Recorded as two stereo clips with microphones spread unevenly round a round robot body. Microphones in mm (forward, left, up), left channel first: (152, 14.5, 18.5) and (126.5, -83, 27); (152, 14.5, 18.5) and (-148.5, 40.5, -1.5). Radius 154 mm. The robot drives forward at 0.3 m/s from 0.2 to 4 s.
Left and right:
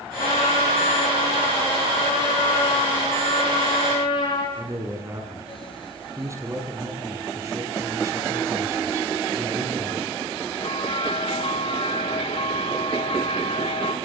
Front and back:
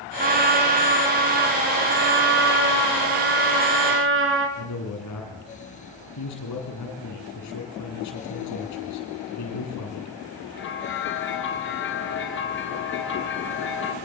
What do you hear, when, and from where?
0.2 s a trumpet: 115° left, 4.5 m; by 4.5 s 130° left, 5 m
4.6 s a man speaking: 45° right, 9.5 m
10.6 s a bell: 50° left, 2.5 m